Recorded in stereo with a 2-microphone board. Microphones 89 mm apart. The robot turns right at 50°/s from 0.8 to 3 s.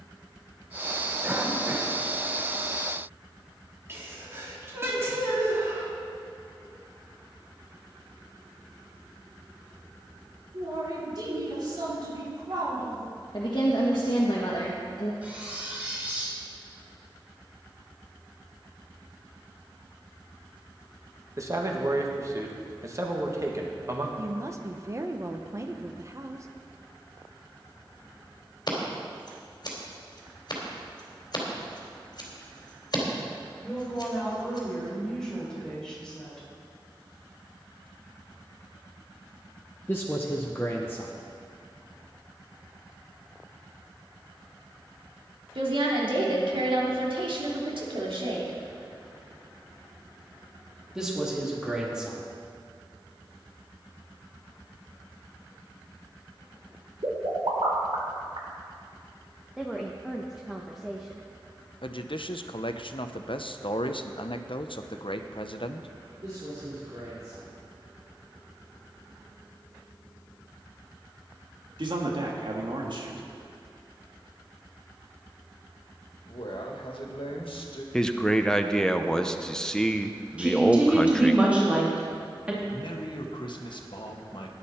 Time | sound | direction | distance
1.2 | a cough | 170° right | 5 m
3.9 | a sneeze | 30° right (ahead or behind) | 3.5 m
10.5 | a man speaking | 55° right (ahead or behind) | 4.5 m
13.3 | a woman speaking | 60° left (ahead or behind) | 1.8 m
15.2 | cutlery clinking | 15° right (ahead or behind) | 3.5 m
21.4 | a man speaking | 35° right (ahead or behind) | 1.6 m
24.2 | a woman speaking | 35° right (ahead or behind) | 0.9 m
28.7 | scissors | 55° left (ahead or behind) | 2.5 m
33.6 | a woman speaking | 10° left (ahead or behind) | 5 m
39.9 | a man speaking | 25° left (ahead or behind) | 0.9 m
45.5 | a woman speaking | 75° right (ahead or behind) | 3 m
51.0 | a man speaking | 5° right (ahead or behind) | 2.5 m
57.0 | a pop | 80° right | 2.5 m
59.6 | a woman speaking | centre (ahead or behind) | 1.0 m
61.8 | a man speaking | 75° left (ahead or behind) | 0.7 m
66.2 | a man speaking | 40° right (ahead or behind) | 3.5 m
71.8 | a man speaking | 60° right (ahead or behind) | 1.7 m
76.3 | a man speaking | 75° left (ahead or behind) | 1.9 m
77.9 | a man speaking | 5° left (ahead or behind) | 0.7 m
80.4 | a woman speaking | 15° right (ahead or behind) | 2 m
82.6 | a man speaking | 60° left (ahead or behind) | 1.4 m